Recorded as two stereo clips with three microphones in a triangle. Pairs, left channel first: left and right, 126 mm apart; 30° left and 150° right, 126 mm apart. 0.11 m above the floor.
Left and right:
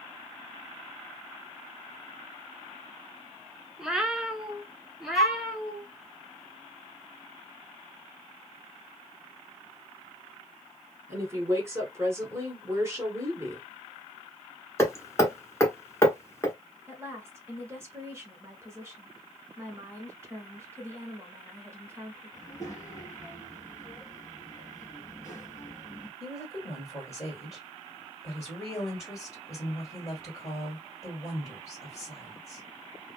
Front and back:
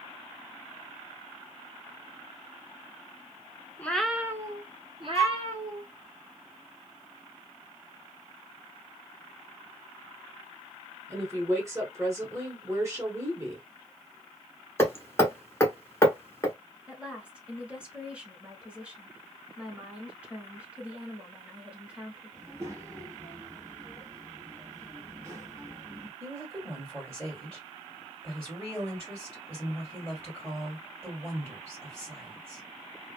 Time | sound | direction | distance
3.8 | a cat meowing | 10° right | 0.5 m
5.2 | a flute | 65° left | 0.7 m
11.1 | a woman speaking | 125° right | 1.3 m
14.8 | hammering | 60° left | 0.8 m
16.9 | a woman speaking | 85° right | 1.1 m
22.4 | a child speaking | 150° left | 1.5 m
26.2 | a woman speaking | 145° left | 1.9 m